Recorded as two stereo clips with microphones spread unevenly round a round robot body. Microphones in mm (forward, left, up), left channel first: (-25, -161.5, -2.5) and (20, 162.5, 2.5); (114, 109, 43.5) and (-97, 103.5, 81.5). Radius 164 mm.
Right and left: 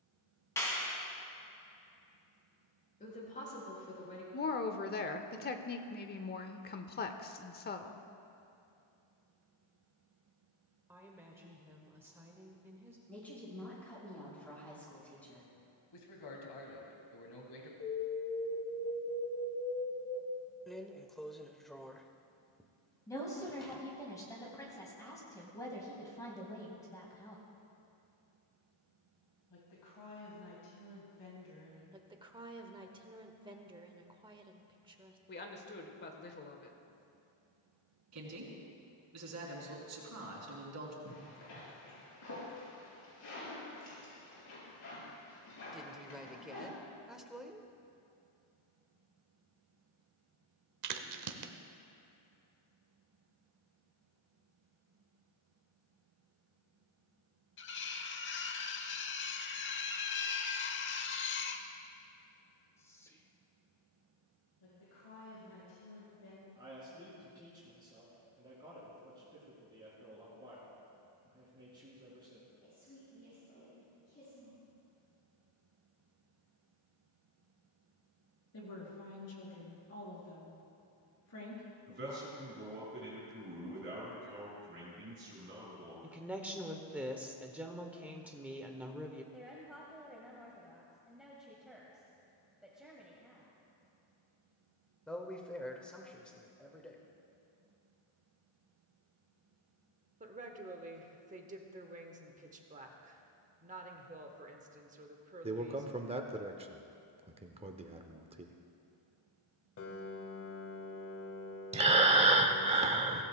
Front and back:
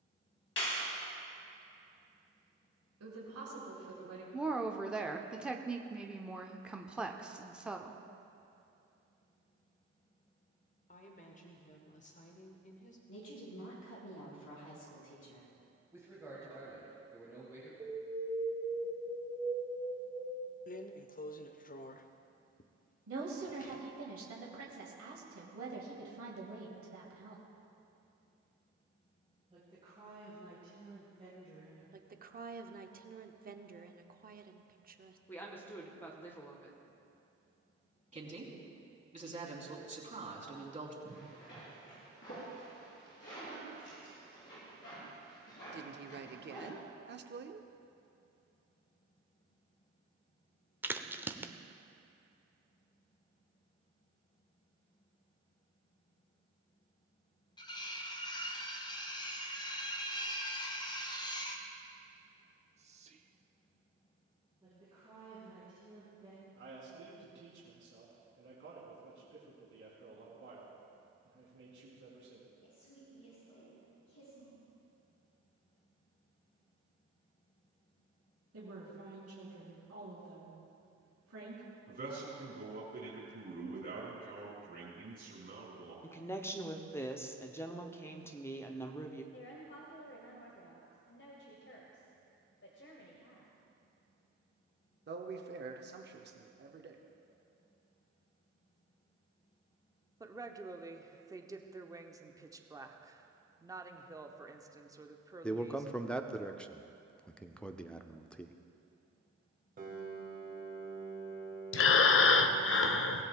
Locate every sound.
0.6 s a clap: 15° right, 3.5 m
3.0 s a woman speaking: 165° right, 6 m
4.3 s a woman speaking: 80° right, 0.8 m
10.9 s a woman speaking: straight ahead, 1.4 m
13.1 s a woman speaking: 15° right, 4.5 m
15.9 s a man speaking: 95° right, 2.5 m
17.8 s an alarm: 115° right, 2.5 m
20.7 s a drawer: 10° right, 0.7 m
23.1 s a woman speaking: straight behind, 2.5 m
29.5 s a woman speaking: 110° right, 3 m
31.9 s a woman speaking: 150° left, 1.1 m
35.3 s a woman speaking: 60° right, 1.5 m
38.1 s a woman speaking: 125° left, 4 m
41.0 s a zipper: 55° right, 6.5 m
45.7 s a woman speaking: 170° left, 0.9 m
50.8 s a crack: 95° left, 1.0 m
57.6 s cutlery clinking: 55° right, 0.8 m
62.8 s whispering: 160° right, 0.8 m
64.6 s a woman speaking: 105° right, 5.5 m
66.5 s a man speaking: 160° left, 4.5 m
72.6 s a woman speaking: 35° right, 6 m
78.5 s a woman speaking: 145° right, 5.5 m
81.9 s a man speaking: 140° left, 5.5 m
86.0 s a woman speaking: straight ahead, 1.1 m
89.3 s a woman speaking: 5° right, 1.6 m
95.1 s a man speaking: 175° left, 1.2 m
100.2 s a woman speaking: 105° left, 1.1 m
105.4 s a man speaking: 45° left, 0.8 m
109.8 s a piano: 130° right, 1.3 m
111.7 s breathing: 10° left, 0.8 m